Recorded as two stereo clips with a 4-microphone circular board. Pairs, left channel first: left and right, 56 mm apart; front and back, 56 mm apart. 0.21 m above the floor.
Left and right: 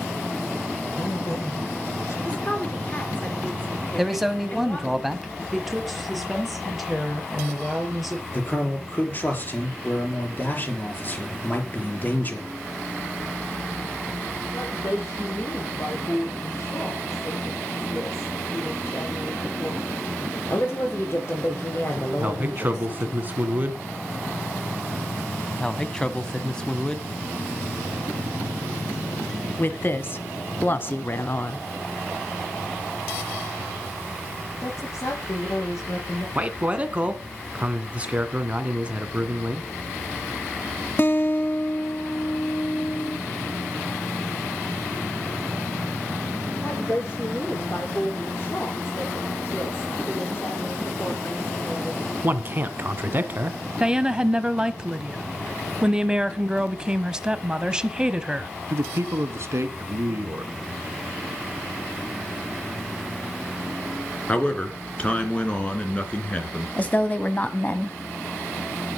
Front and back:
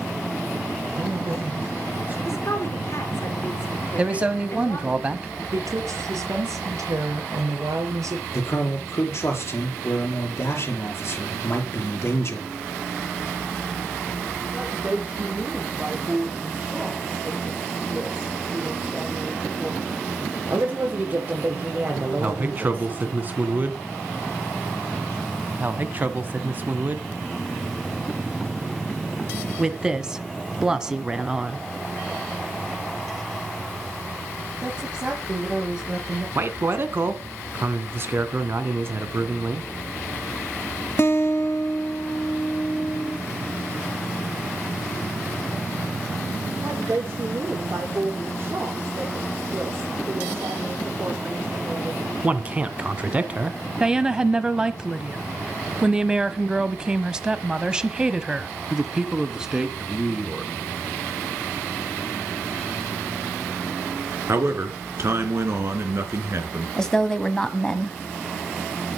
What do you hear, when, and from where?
0.9 s a man speaking: 120° left, 7 m
2.2 s a woman speaking: 30° left, 4.5 m
4.0 s a man speaking: 170° right, 1.6 m
5.5 s a woman speaking: straight behind, 5.5 m
8.3 s a man speaking: 40° left, 5 m
14.5 s a woman speaking: 120° left, 6 m
20.5 s a woman speaking: 125° left, 5.5 m
22.2 s a man speaking: 135° right, 2.5 m
25.6 s a man speaking: 160° left, 1.2 m
29.6 s a woman speaking: 110° left, 1.4 m
34.6 s a woman speaking: 110° left, 8 m
36.4 s a man speaking: 150° right, 2 m
41.0 s a guitar: 45° left, 1.3 m
46.6 s a woman speaking: 135° left, 9.5 m
52.2 s a man speaking: 120° right, 1.5 m
53.8 s a woman speaking: 135° right, 1.0 m
58.7 s a man speaking: 105° right, 2.5 m
64.3 s a man speaking: 155° left, 3.5 m
66.8 s a woman speaking: 75° left, 1.3 m